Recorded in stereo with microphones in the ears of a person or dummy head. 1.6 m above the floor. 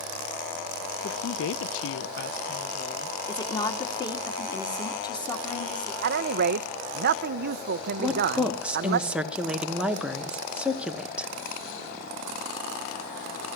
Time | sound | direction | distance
1.0 | a woman speaking | 45° left (ahead or behind) | 1.0 m
3.3 | a woman speaking | 15° left (ahead or behind) | 3 m
6.0 | a man speaking | 65° right (ahead or behind) | 0.6 m
8.0 | a woman speaking | centre (ahead or behind) | 2 m